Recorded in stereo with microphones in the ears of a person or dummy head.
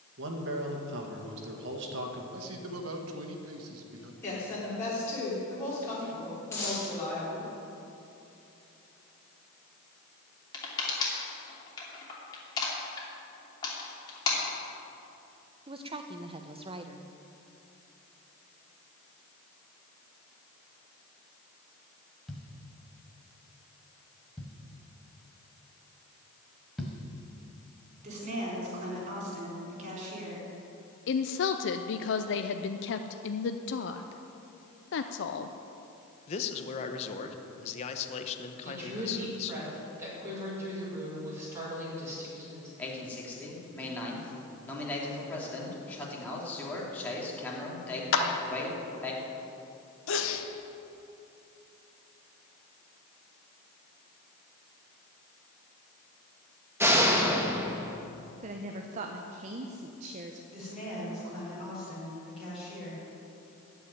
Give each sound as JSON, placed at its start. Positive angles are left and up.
{"t": 0.2, "sound": "a man speaking", "side_deg": -70, "distance_m": 2.0}
{"t": 2.3, "sound": "a man speaking", "side_deg": -85, "distance_m": 1.5}
{"t": 4.2, "sound": "a woman speaking", "side_deg": 15, "distance_m": 3.5}
{"t": 6.5, "sound": "a dropped coin", "side_deg": 20, "distance_m": 4.5}
{"t": 10.5, "sound": "crushing", "side_deg": 25, "distance_m": 3.0}
{"t": 15.7, "sound": "a woman speaking", "side_deg": -30, "distance_m": 0.8}
{"t": 22.3, "sound": "a thud", "side_deg": 0, "distance_m": 1.5}
{"t": 28.0, "sound": "a woman speaking", "side_deg": -45, "distance_m": 4.5}
{"t": 31.1, "sound": "a woman speaking", "side_deg": 65, "distance_m": 0.6}
{"t": 36.3, "sound": "a man speaking", "side_deg": 35, "distance_m": 1.1}
{"t": 38.6, "sound": "a woman speaking", "side_deg": -15, "distance_m": 5.5}
{"t": 42.8, "sound": "a man speaking", "side_deg": 10, "distance_m": 3.0}
{"t": 48.1, "sound": "a clap", "side_deg": 75, "distance_m": 1.2}
{"t": 50.1, "sound": "a sneeze", "side_deg": 70, "distance_m": 1.2}
{"t": 56.8, "sound": "a door slam", "side_deg": -10, "distance_m": 1.2}
{"t": 58.4, "sound": "a woman speaking", "side_deg": -45, "distance_m": 0.9}
{"t": 60.5, "sound": "a woman speaking", "side_deg": -5, "distance_m": 5.5}